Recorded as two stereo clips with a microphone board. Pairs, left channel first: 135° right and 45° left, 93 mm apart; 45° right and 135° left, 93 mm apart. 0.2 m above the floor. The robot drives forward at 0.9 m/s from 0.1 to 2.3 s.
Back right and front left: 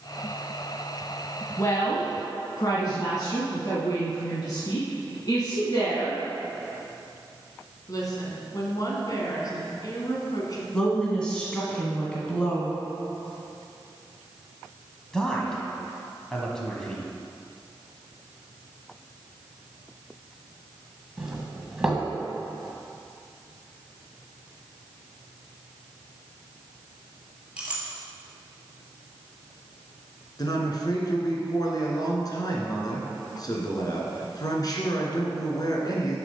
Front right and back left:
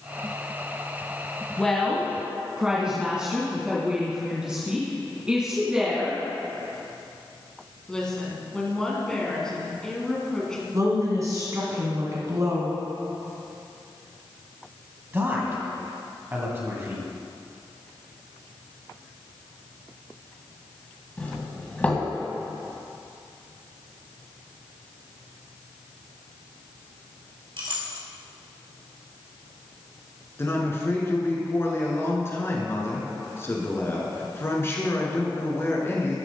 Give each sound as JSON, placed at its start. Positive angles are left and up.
{"t": 1.6, "sound": "a woman speaking", "azimuth_deg": -115, "distance_m": 1.1}
{"t": 7.9, "sound": "a woman speaking", "azimuth_deg": -125, "distance_m": 2.0}
{"t": 10.7, "sound": "a woman speaking", "azimuth_deg": 150, "distance_m": 1.5}
{"t": 15.1, "sound": "a man speaking", "azimuth_deg": 150, "distance_m": 1.7}
{"t": 21.2, "sound": "a doorbell", "azimuth_deg": -20, "distance_m": 1.7}
{"t": 27.6, "sound": "a clink", "azimuth_deg": 125, "distance_m": 2.5}
{"t": 30.4, "sound": "a man speaking", "azimuth_deg": -100, "distance_m": 2.0}